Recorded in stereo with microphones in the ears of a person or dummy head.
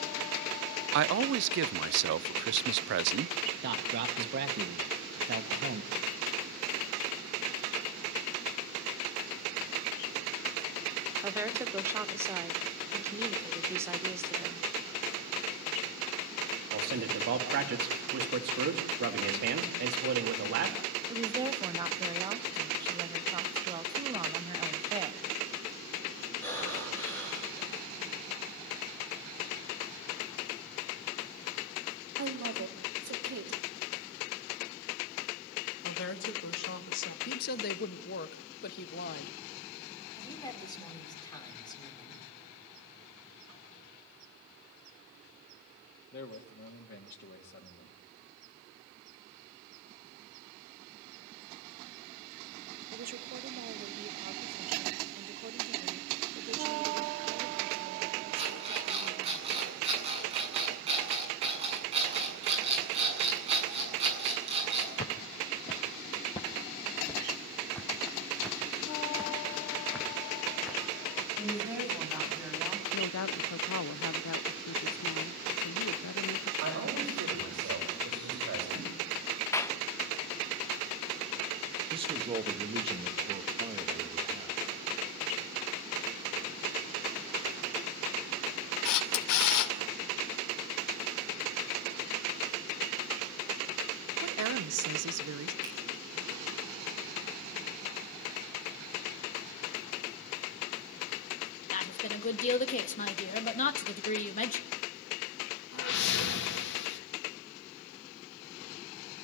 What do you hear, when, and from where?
0.9 s a man speaking: 60° right (ahead or behind), 0.6 m
3.6 s a man speaking: 55° right (ahead or behind), 1.2 m
11.2 s a woman speaking: 15° right (ahead or behind), 1.3 m
16.7 s a man speaking: 65° right (ahead or behind), 2.5 m
21.1 s a woman speaking: 20° right (ahead or behind), 1.3 m
26.4 s breathing: 15° left (ahead or behind), 8.5 m
32.2 s a woman speaking: 60° right (ahead or behind), 4 m
35.8 s a woman speaking: 65° left (ahead or behind), 3 m
37.2 s a woman speaking: 55° left (ahead or behind), 1.3 m
40.1 s a woman speaking: 20° left (ahead or behind), 5 m
46.1 s a man speaking: 60° left (ahead or behind), 2 m
52.9 s a woman speaking: 45° right (ahead or behind), 1.0 m
58.3 s an alarm clock: 30° right (ahead or behind), 8 m
65.0 s footsteps: 30° left (ahead or behind), 1.5 m; by 71.2 s 5° right (ahead or behind), 4 m
71.4 s a woman speaking: 15° right (ahead or behind), 8 m
72.9 s a woman speaking: 75° left (ahead or behind), 0.5 m
76.6 s a man speaking: 65° right (ahead or behind), 7 m
79.5 s a clap: 15° left (ahead or behind), 0.9 m
81.9 s a man speaking: 25° right (ahead or behind), 2 m
88.8 s a camera shutter: 75° left (ahead or behind), 2.5 m
94.2 s a woman speaking: 80° right, 0.9 m
95.6 s a finger snap: 25° right (ahead or behind), 5 m
101.7 s a woman speaking: 45° left (ahead or behind), 1.7 m
105.7 s a whoosh: 65° left (ahead or behind), 1.8 m